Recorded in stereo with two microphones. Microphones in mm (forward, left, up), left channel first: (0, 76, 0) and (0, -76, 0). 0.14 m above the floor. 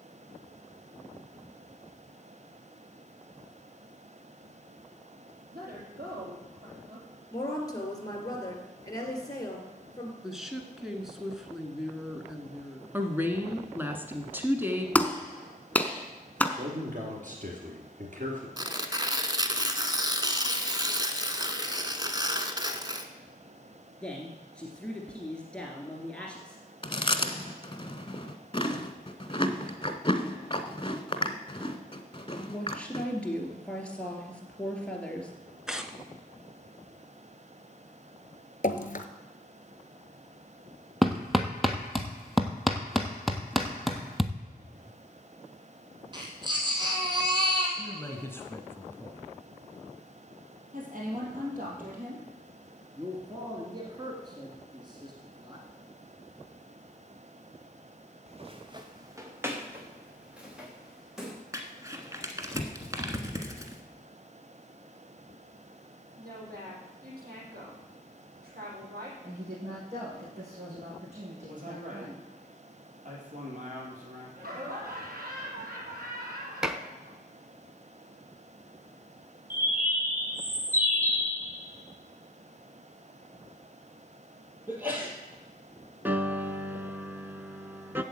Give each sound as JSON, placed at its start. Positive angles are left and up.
{"t": 5.5, "sound": "a woman speaking", "side_deg": -70, "distance_m": 4.5}
{"t": 7.3, "sound": "a woman speaking", "side_deg": 25, "distance_m": 2.5}
{"t": 10.2, "sound": "a woman speaking", "side_deg": 0, "distance_m": 1.8}
{"t": 12.9, "sound": "a woman speaking", "side_deg": -15, "distance_m": 1.3}
{"t": 14.9, "sound": "a clap", "side_deg": 10, "distance_m": 1.1}
{"t": 16.6, "sound": "a man speaking", "side_deg": -55, "distance_m": 3.0}
{"t": 18.6, "sound": "tearing paper", "side_deg": -25, "distance_m": 1.0}
{"t": 24.0, "sound": "a man speaking", "side_deg": 5, "distance_m": 2.0}
{"t": 26.8, "sound": "chewing", "side_deg": 35, "distance_m": 1.0}
{"t": 32.5, "sound": "a woman speaking", "side_deg": 5, "distance_m": 2.5}
{"t": 35.7, "sound": "tearing paper", "side_deg": -5, "distance_m": 0.8}
{"t": 38.6, "sound": "dripping", "side_deg": 60, "distance_m": 0.9}
{"t": 41.0, "sound": "hammering", "side_deg": 0, "distance_m": 1.4}
{"t": 46.1, "sound": "a baby crying", "side_deg": -30, "distance_m": 2.5}
{"t": 47.8, "sound": "a man speaking", "side_deg": 15, "distance_m": 1.2}
{"t": 50.7, "sound": "a woman speaking", "side_deg": -60, "distance_m": 3.0}
{"t": 53.0, "sound": "a man speaking", "side_deg": -30, "distance_m": 1.7}
{"t": 58.3, "sound": "footsteps", "side_deg": -45, "distance_m": 1.6}
{"t": 61.5, "sound": "crumpling", "side_deg": -20, "distance_m": 1.4}
{"t": 66.2, "sound": "a woman speaking", "side_deg": -75, "distance_m": 5.5}
{"t": 69.2, "sound": "a woman speaking", "side_deg": -45, "distance_m": 6.0}
{"t": 71.5, "sound": "a man speaking", "side_deg": -55, "distance_m": 4.5}
{"t": 74.4, "sound": "laughter", "side_deg": -70, "distance_m": 4.5}
{"t": 76.6, "sound": "dishes clattering", "side_deg": -5, "distance_m": 0.7}
{"t": 79.5, "sound": "a bird", "side_deg": -60, "distance_m": 3.5}
{"t": 84.7, "sound": "a sneeze", "side_deg": -10, "distance_m": 4.5}
{"t": 86.0, "sound": "a piano", "side_deg": -10, "distance_m": 0.6}